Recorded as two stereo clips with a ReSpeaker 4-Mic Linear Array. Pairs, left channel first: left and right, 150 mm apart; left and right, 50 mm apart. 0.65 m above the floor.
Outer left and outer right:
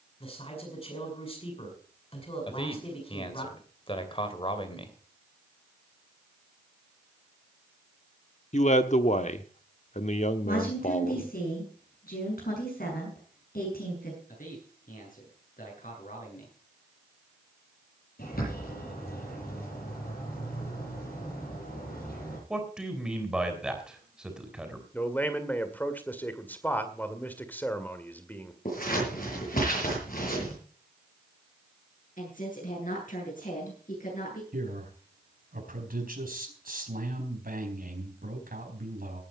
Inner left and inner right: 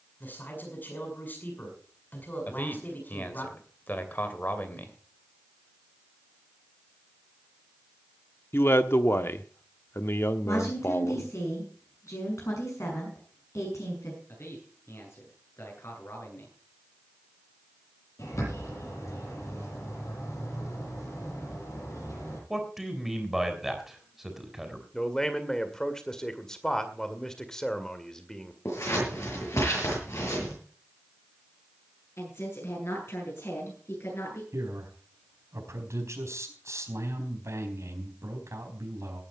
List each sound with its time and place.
0.2 s a man speaking: 40° left (ahead or behind), 7 m
2.5 s a man speaking: 35° left (ahead or behind), 2.5 m
8.5 s a man speaking: 50° left (ahead or behind), 1.1 m
10.4 s a woman speaking: 80° left, 7 m
14.3 s a man speaking: 65° left (ahead or behind), 7.5 m
18.2 s a bird: 85° left, 8.5 m
22.5 s a man speaking: 5° right (ahead or behind), 3.5 m
24.9 s a man speaking: 10° left (ahead or behind), 2.0 m
28.6 s scissors: 70° left (ahead or behind), 8 m
32.2 s a woman speaking: 60° left (ahead or behind), 9.5 m
34.5 s a man speaking: 75° right (ahead or behind), 4 m